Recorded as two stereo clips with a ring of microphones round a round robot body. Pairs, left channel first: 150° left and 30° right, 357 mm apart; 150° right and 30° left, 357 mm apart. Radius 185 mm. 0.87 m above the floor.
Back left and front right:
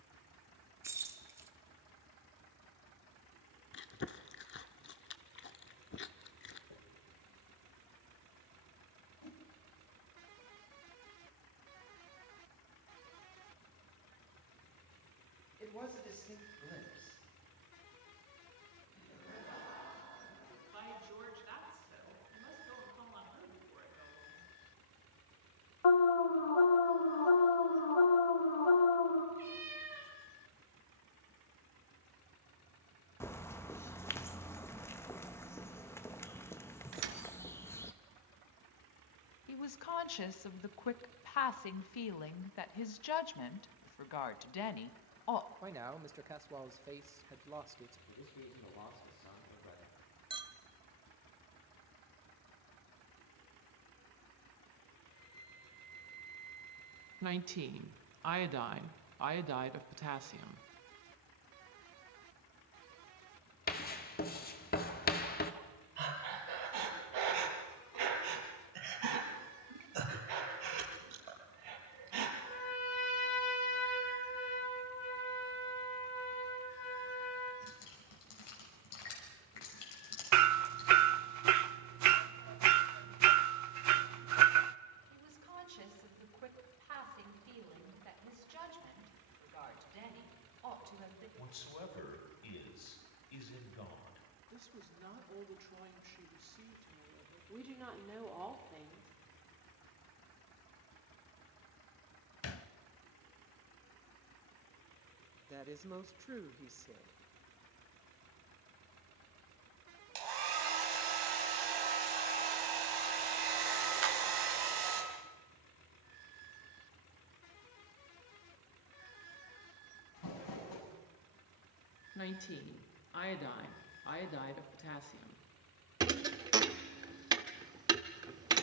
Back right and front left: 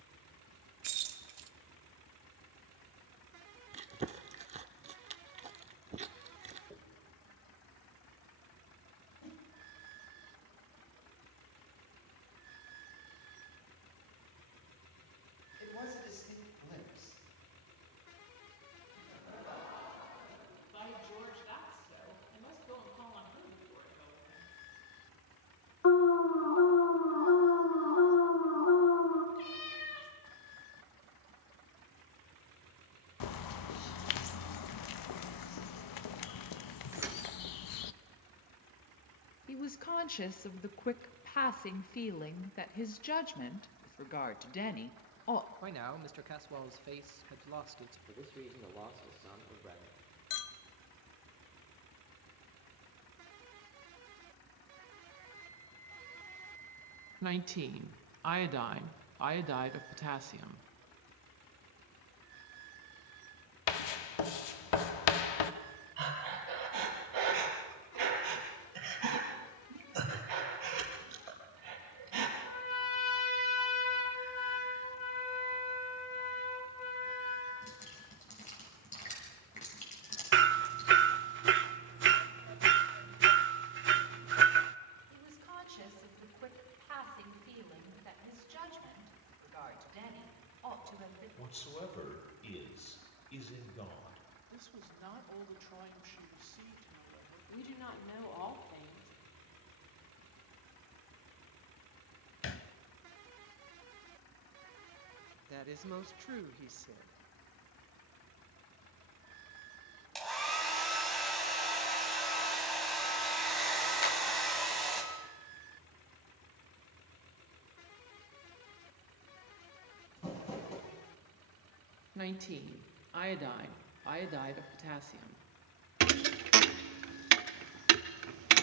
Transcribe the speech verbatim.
It was a distinct glimpse. By George, that's so. I must go and call on Honey before I go home. He was conscious of the quick passing feeling that his judgment, with regard to Denny, oh. By now, Mister Caswell's face had lost its... For this reason, the lost a son or brother. nineteen. Iodine. Iodide of potassium. Of the quick passing feeling that his judgment, with regard to Denny, ought to have been... Whatsoever is, is in God. This was not all the triumph she received, however. We do not know all things. That is most true, he said. nineteen. Iodine. Iodide of potassium.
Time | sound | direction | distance
0.8 | keys jangling | 55° left | 1.3 m
3.7 | chewing | 100° left | 0.6 m
6.7 | a dropped coin | 125° left | 6.5 m
9.2 | a whoosh | 175° left | 3 m
15.6 | a man speaking | 125° right | 5.5 m
18.9 | laughter | 145° right | 5.5 m
20.7 | a woman speaking | 75° right | 9 m
25.8 | an alarm | 155° left | 2 m
29.4 | a cat meowing | 115° right | 4 m
33.2 | a bird | 125° right | 0.8 m
36.9 | a thud | 55° right | 2.5 m
39.5 | a woman speaking | 145° left | 1.1 m
45.6 | a man speaking | 50° left | 1.2 m
48.1 | a man speaking | 115° left | 2.5 m
50.3 | a clink | 110° right | 1.2 m
55.0 | a flute | 95° right | 6.5 m
57.2 | a woman speaking | straight ahead | 1.2 m
63.7 | writing | 145° right | 1.6 m
66.0 | breathing | 5° right | 6 m
72.4 | a trumpet | straight behind | 8 m
77.6 | dripping | 140° left | 6 m
80.3 | hammering | 15° right | 0.7 m
85.1 | a woman speaking | 5° right | 6 m
91.4 | a man speaking | 135° left | 5 m
94.5 | a woman speaking | 30° left | 3 m
97.5 | a woman speaking | 115° right | 2.5 m
102.4 | a thud | 175° left | 0.8 m
105.5 | a woman speaking | 50° left | 1.0 m
110.2 | a hair dryer | 60° right | 4.5 m
114.0 | a clap | 85° right | 1.9 m
120.2 | crumpling | 135° left | 9 m
122.2 | a woman speaking | 90° left | 2 m
126.0 | a thud | 45° left | 0.6 m